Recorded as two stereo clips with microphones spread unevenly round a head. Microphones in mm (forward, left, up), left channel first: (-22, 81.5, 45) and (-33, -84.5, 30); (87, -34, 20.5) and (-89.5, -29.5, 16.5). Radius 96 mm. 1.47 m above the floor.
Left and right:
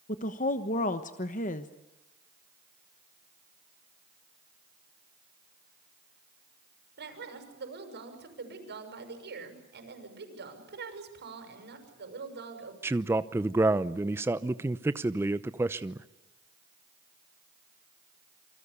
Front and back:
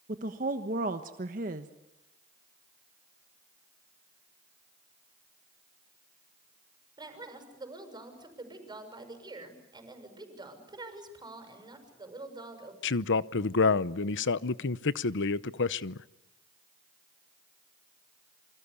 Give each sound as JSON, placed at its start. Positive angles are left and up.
{"t": 0.1, "sound": "a woman speaking", "azimuth_deg": 130, "distance_m": 1.2}
{"t": 7.0, "sound": "a woman speaking", "azimuth_deg": -115, "distance_m": 6.5}
{"t": 12.8, "sound": "a man speaking", "azimuth_deg": -15, "distance_m": 0.8}